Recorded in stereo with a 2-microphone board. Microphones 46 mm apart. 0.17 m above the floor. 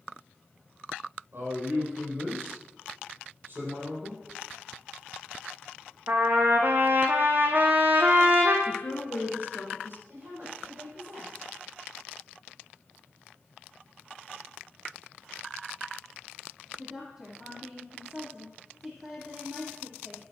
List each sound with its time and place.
1.3 s a man speaking: 55° right (ahead or behind), 6 m
6.1 s a trumpet: 50° right (ahead or behind), 1.5 m
8.7 s a woman speaking: 50° left (ahead or behind), 1.7 m
10.1 s a woman speaking: 55° right (ahead or behind), 6.5 m
16.8 s a woman speaking: 20° right (ahead or behind), 4 m